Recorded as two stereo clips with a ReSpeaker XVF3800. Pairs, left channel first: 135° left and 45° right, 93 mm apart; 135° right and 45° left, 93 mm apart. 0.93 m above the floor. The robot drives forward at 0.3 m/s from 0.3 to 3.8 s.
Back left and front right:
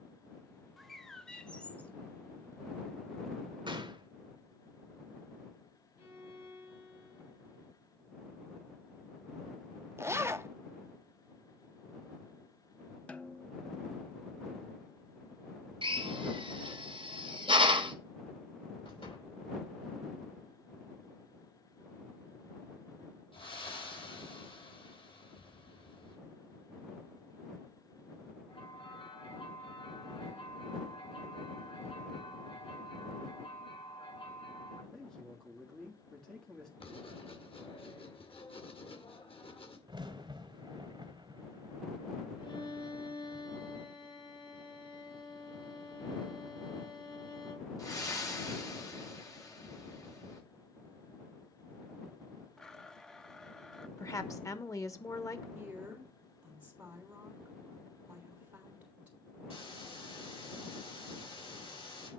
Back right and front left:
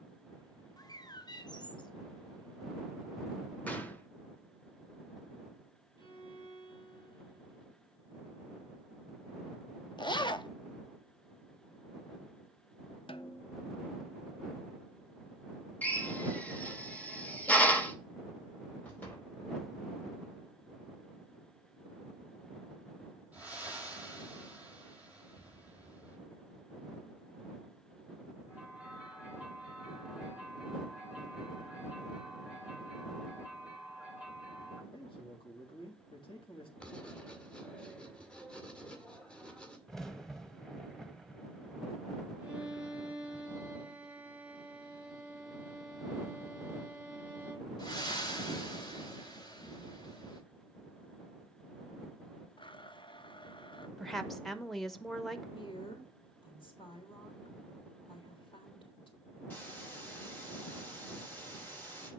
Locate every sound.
0.8 s a bird: 135° right, 0.8 m; by 1.9 s 150° right, 1.0 m
3.7 s a gunshot: 65° right, 1.0 m
6.0 s a violin: 115° right, 3.5 m
10.0 s a zipper: 105° right, 0.5 m
13.1 s a snare drum: 150° right, 0.8 m
15.8 s a drill: 60° right, 1.4 m
18.9 s a door slam: 150° left, 4 m
23.3 s breathing: 120° left, 6 m
28.5 s a bell: 130° left, 5.5 m
34.9 s a man speaking: 140° right, 1.9 m
36.8 s writing: 145° left, 1.8 m
39.9 s a crack: 50° right, 1.1 m
42.4 s a violin: 120° left, 1.9 m
47.8 s breathing: 175° right, 2 m
52.6 s a blender: 140° right, 0.5 m
54.0 s a woman speaking: 140° left, 0.9 m
55.5 s a woman speaking: 115° right, 3 m
59.5 s a hiss: 155° left, 6 m